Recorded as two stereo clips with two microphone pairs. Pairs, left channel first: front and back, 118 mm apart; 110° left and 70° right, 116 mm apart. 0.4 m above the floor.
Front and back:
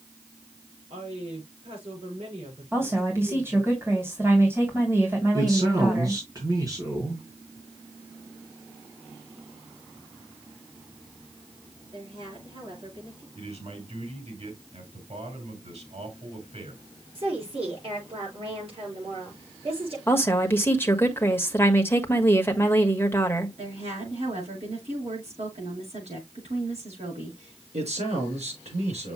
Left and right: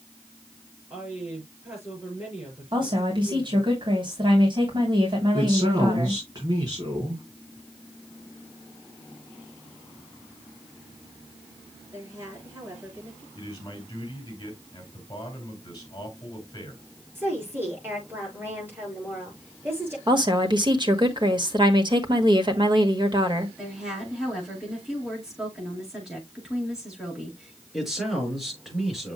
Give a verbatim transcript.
I pass over many opportunities. Also, I beseech your good grace that I may take my leave at my lady and daughter. It sounds to me so. There had, however, been a few... It is my duty to get at the bottom of this awful affair. So you see, Eric Blount rammed home the moral. This is also, I beseech your good grace that I may take my leave at my lady your daughter. There had, however, been a few words spoken on the subject between Missus Roby. It sounds to me so.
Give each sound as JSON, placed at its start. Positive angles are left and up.
{"t": 0.9, "sound": "a woman speaking", "azimuth_deg": -145, "distance_m": 7.0}
{"t": 2.7, "sound": "a woman speaking", "azimuth_deg": -110, "distance_m": 3.0}
{"t": 5.3, "sound": "a man speaking", "azimuth_deg": -125, "distance_m": 3.5}
{"t": 11.9, "sound": "a woman speaking", "azimuth_deg": -140, "distance_m": 6.5}
{"t": 13.3, "sound": "a man speaking", "azimuth_deg": 165, "distance_m": 4.5}
{"t": 17.1, "sound": "a woman speaking", "azimuth_deg": -145, "distance_m": 6.5}
{"t": 20.1, "sound": "a woman speaking", "azimuth_deg": -60, "distance_m": 1.4}
{"t": 23.6, "sound": "a woman speaking", "azimuth_deg": -155, "distance_m": 6.5}
{"t": 27.7, "sound": "a man speaking", "azimuth_deg": -160, "distance_m": 5.5}